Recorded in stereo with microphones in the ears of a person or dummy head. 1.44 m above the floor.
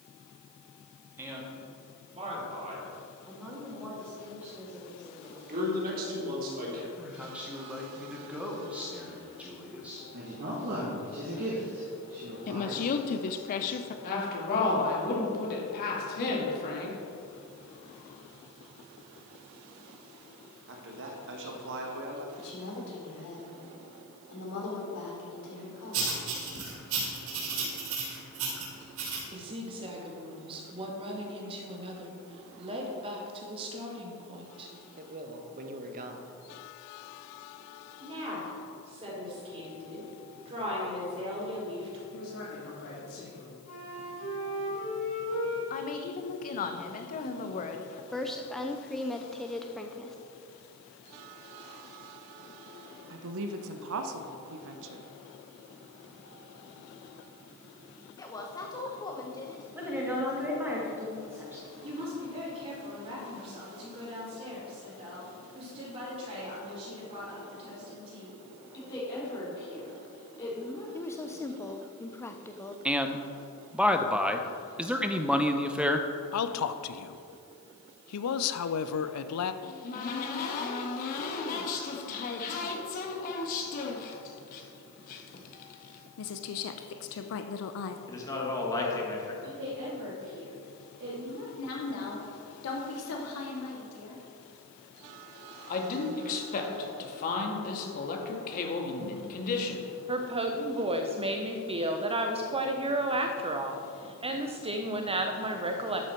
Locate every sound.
1.2 s a man speaking: 10° right (ahead or behind), 2.5 m; by 2.9 s 40° right (ahead or behind), 3.5 m
3.3 s a woman speaking: 5° right (ahead or behind), 2 m
5.5 s a man speaking: 50° right (ahead or behind), 3.5 m
7.0 s a man speaking: 5° right (ahead or behind), 1.7 m
10.1 s a woman speaking: 45° right (ahead or behind), 1.8 m
12.5 s a woman speaking: 45° left (ahead or behind), 0.6 m
14.0 s a woman speaking: 50° left (ahead or behind), 2.5 m
20.7 s a man speaking: 60° right (ahead or behind), 1.8 m
22.4 s a woman speaking: 70° left (ahead or behind), 4 m
25.9 s writing: 70° right (ahead or behind), 2.5 m
29.3 s a woman speaking: 30° right (ahead or behind), 2 m
35.0 s a man speaking: 45° right (ahead or behind), 1.2 m
38.0 s a woman speaking: 30° right (ahead or behind), 4.5 m
42.1 s a man speaking: 80° left, 2.5 m
43.6 s a flute: 90° left, 3.5 m
45.7 s a woman speaking: 45° left (ahead or behind), 1.1 m
48.1 s a woman speaking: centre (ahead or behind), 0.7 m
53.1 s a woman speaking: 65° right (ahead or behind), 0.9 m
58.2 s a woman speaking: 20° left (ahead or behind), 1.3 m
59.8 s a woman speaking: 5° right (ahead or behind), 2.5 m
61.8 s a woman speaking: 35° right (ahead or behind), 4 m
68.7 s a woman speaking: 20° left (ahead or behind), 3.5 m
70.9 s a woman speaking: 15° left (ahead or behind), 0.6 m
72.8 s a man speaking: 5° right (ahead or behind), 0.7 m
76.3 s a man speaking: 85° left, 0.7 m
79.6 s a cupboard door: 45° left (ahead or behind), 1.4 m
86.2 s a woman speaking: 70° left (ahead or behind), 0.7 m
88.1 s a man speaking: 15° left (ahead or behind), 2 m
89.4 s a woman speaking: 60° right (ahead or behind), 3 m
91.6 s a woman speaking: 85° left, 2.5 m
95.7 s a man speaking: 45° left (ahead or behind), 2.0 m
100.1 s a woman speaking: 25° right (ahead or behind), 0.9 m